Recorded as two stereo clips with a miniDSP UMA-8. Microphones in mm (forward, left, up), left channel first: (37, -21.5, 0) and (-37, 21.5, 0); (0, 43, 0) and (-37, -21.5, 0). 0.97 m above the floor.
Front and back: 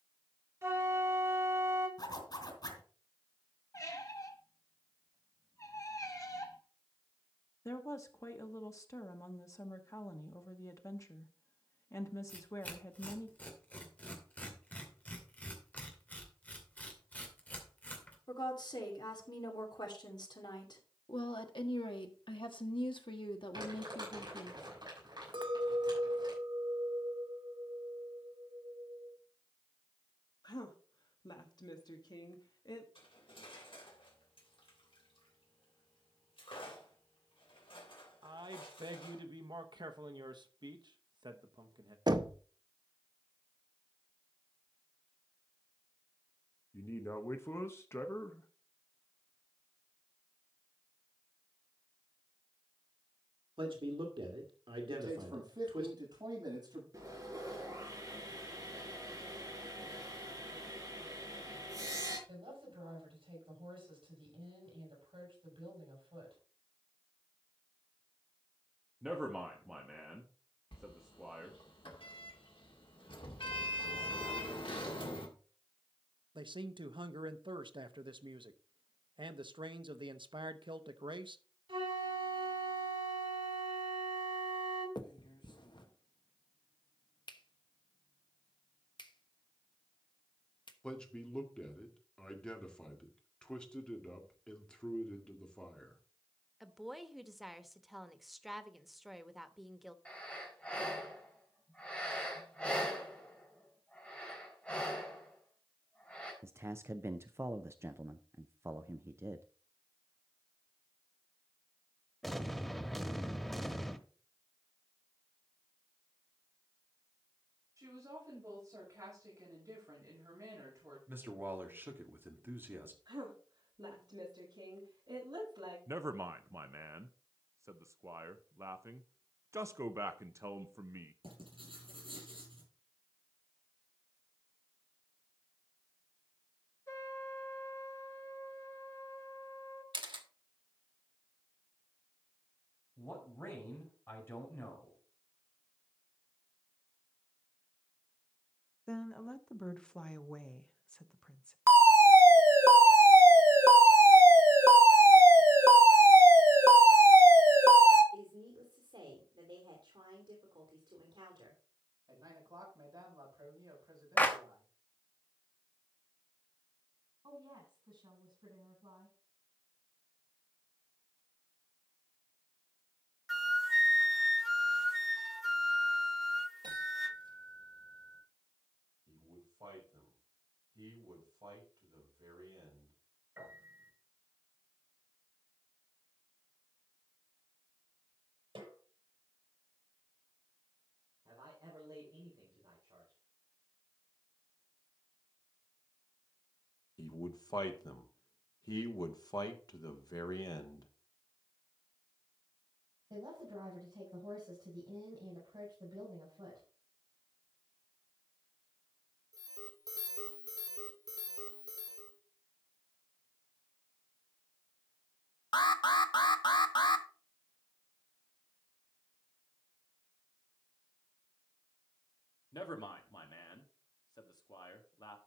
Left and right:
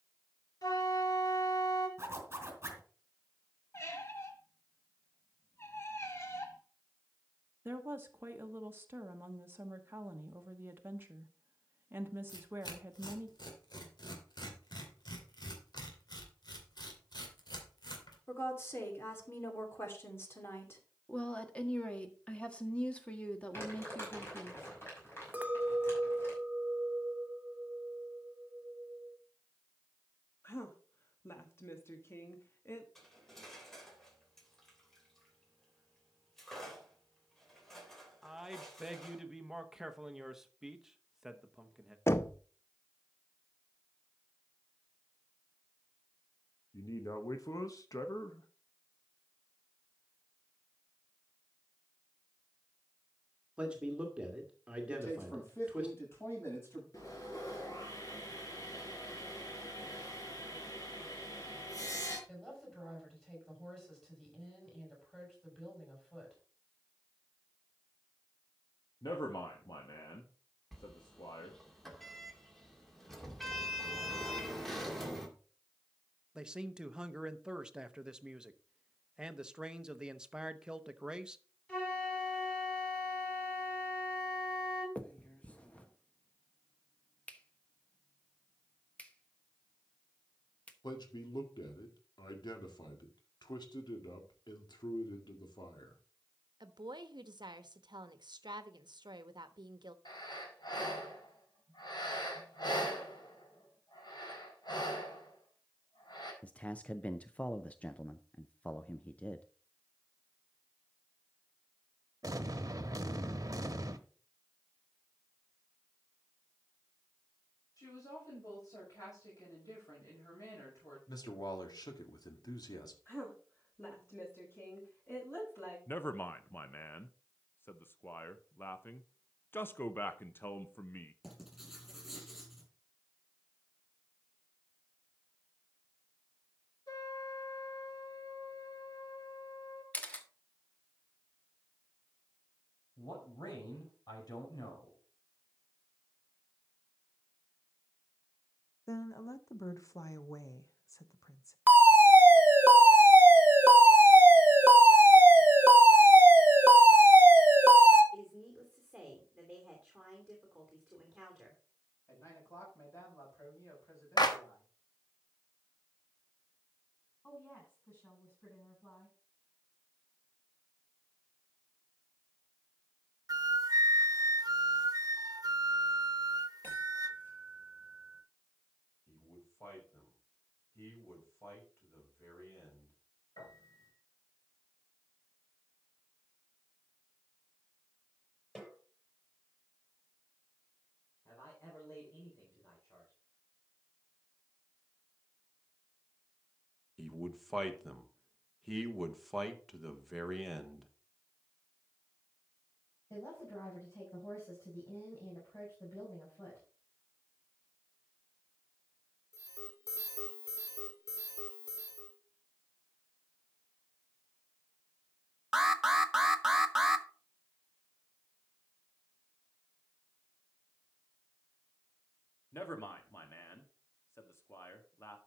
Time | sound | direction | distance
0.6 | a flute | 90° left | 3 m
2.0 | a zipper | 65° right | 2.5 m
3.7 | a squeak | 15° left | 1.4 m
7.7 | a woman speaking | 70° right | 1.1 m
12.3 | tearing paper | 45° left | 2.5 m
18.3 | a woman speaking | 5° left | 2.5 m
21.1 | a woman speaking | 15° right | 1.5 m
23.5 | crumpling | 120° left | 5.5 m
25.3 | a clink | 175° left | 0.8 m
30.4 | a woman speaking | 5° left | 1.4 m
33.0 | cutlery clinking | 25° right | 2.5 m
38.2 | a man speaking | 155° left | 1.0 m
42.1 | knocking | 115° left | 0.7 m
46.7 | a man speaking | 25° left | 1.0 m
53.6 | a man speaking | 165° left | 1.7 m
54.9 | a man speaking | 115° left | 8 m
56.9 | sawing | 100° left | 5.5 m
62.3 | a woman speaking | 140° left | 7.5 m
69.0 | a man speaking | 70° left | 1.5 m
70.7 | a sliding door | 25° right | 2 m
76.3 | a man speaking | 160° left | 0.8 m
81.7 | a flute | 135° left | 7.5 m
85.0 | a finger snap | 10° right | 1.1 m
90.8 | a man speaking | 50° left | 2 m
96.6 | a woman speaking | 120° right | 1.0 m
100.0 | breathing | 45° left | 4 m
106.4 | a man speaking | 120° left | 0.5 m
112.2 | an explosion | 115° right | 0.9 m
117.8 | a woman speaking | 100° left | 5.5 m
121.1 | a man speaking | 85° left | 1.9 m
123.0 | a woman speaking | 115° left | 8 m
125.9 | a man speaking | 110° left | 0.7 m
131.2 | writing | 155° left | 6 m
136.9 | a trumpet | 25° left | 4.5 m
139.9 | a camera shutter | 130° left | 1.3 m
143.0 | a man speaking | 35° left | 4.5 m
148.9 | a woman speaking | 45° left | 0.8 m
151.7 | a fire alarm | 170° right | 2 m
158.1 | a woman speaking | 145° left | 3 m
162.1 | a man speaking | 110° left | 6.5 m
164.2 | a clap | 40° left | 1.2 m
167.2 | a woman speaking | 125° left | 8 m
173.3 | a flute | 120° right | 0.6 m
176.6 | a chime | 120° left | 8 m
179.1 | a man speaking | 115° left | 5.5 m
183.4 | a piano | 85° left | 5 m
188.6 | a snare drum | 140° left | 7.5 m
191.2 | a man speaking | 115° left | 4 m
197.0 | a man speaking | 30° right | 1.3 m
203.1 | a woman speaking | 110° left | 6 m
209.3 | an alarm | 110° left | 3 m
215.5 | an alarm | 40° right | 0.9 m
222.5 | a man speaking | 5° left | 1.6 m